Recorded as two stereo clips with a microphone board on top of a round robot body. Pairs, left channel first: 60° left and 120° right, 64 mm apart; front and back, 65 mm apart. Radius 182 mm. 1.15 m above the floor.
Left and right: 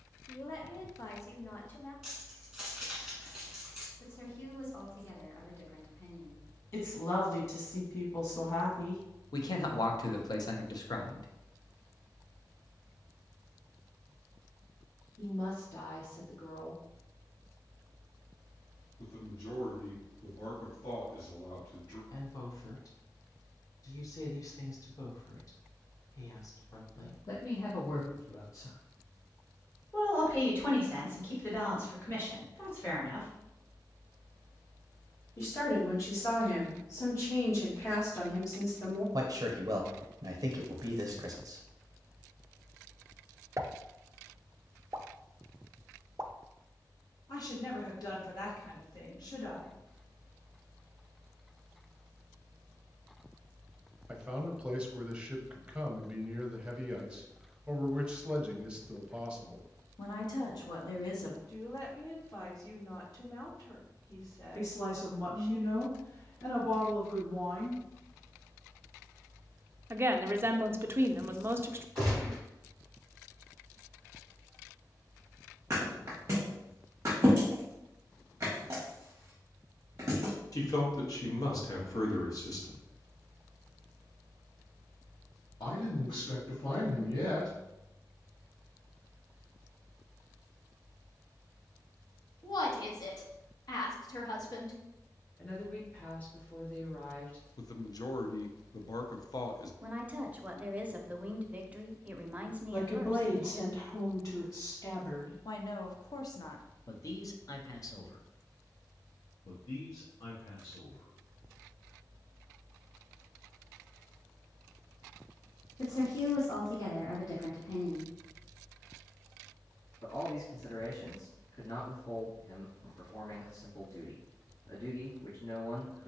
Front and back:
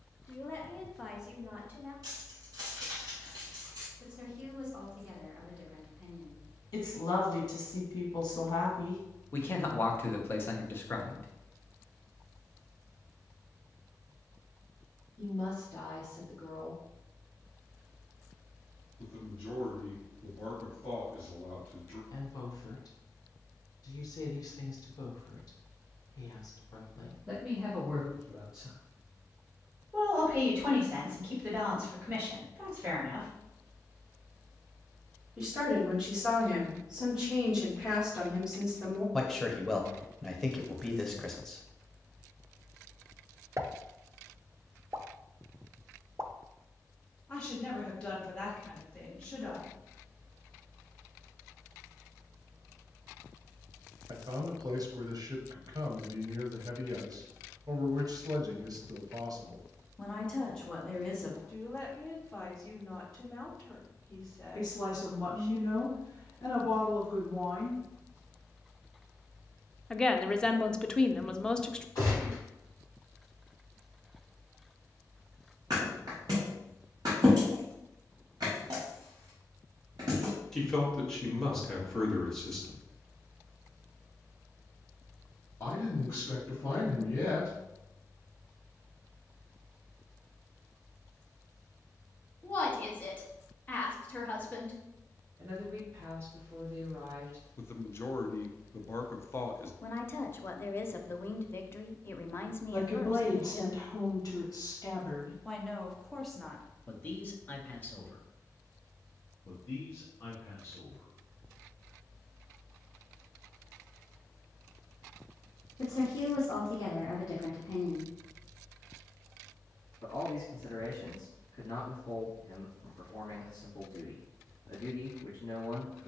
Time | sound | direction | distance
0.3 | a woman speaking | 40° left | 0.8 m
2.0 | keys jangling | 150° left | 1.3 m
4.0 | a woman speaking | 110° left | 1.5 m
6.7 | a woman speaking | 15° left | 1.2 m
9.3 | a man speaking | 55° left | 0.7 m
15.2 | a woman speaking | 65° left | 1.8 m
19.0 | a man speaking | 65° left | 1.7 m
22.1 | a woman speaking | 25° left | 0.8 m
27.3 | a man speaking | 100° left | 0.7 m
29.9 | a woman speaking | 115° left | 2.0 m
35.4 | a woman speaking | 100° left | 1.8 m
39.1 | a man speaking | 85° right | 0.6 m
43.6 | a pop | 150° right | 0.5 m
47.3 | a woman speaking | 80° left | 1.6 m
54.1 | a man speaking | 165° left | 0.8 m
60.0 | a woman speaking | 75° left | 0.8 m
61.5 | a woman speaking | 80° left | 1.9 m
64.5 | a woman speaking | 20° left | 1.7 m
69.9 | a woman speaking | 75° right | 0.5 m
72.0 | a gunshot | 20° right | 0.8 m
75.7 | a thud | 170° right | 0.6 m
80.5 | a man speaking | 85° left | 1.2 m
85.6 | a man speaking | 60° left | 1.1 m
92.4 | a woman speaking | 65° left | 1.1 m
95.4 | a woman speaking | 130° left | 1.3 m
97.6 | a man speaking | 50° left | 0.6 m
99.8 | a woman speaking | 50° right | 0.6 m
102.7 | a woman speaking | 30° left | 1.5 m
105.5 | a woman speaking | 90° left | 0.5 m
106.9 | a man speaking | 60° left | 0.8 m
109.5 | a man speaking | 55° left | 0.7 m
115.8 | a woman speaking | 30° left | 0.7 m
120.0 | a man speaking | 25° left | 1.6 m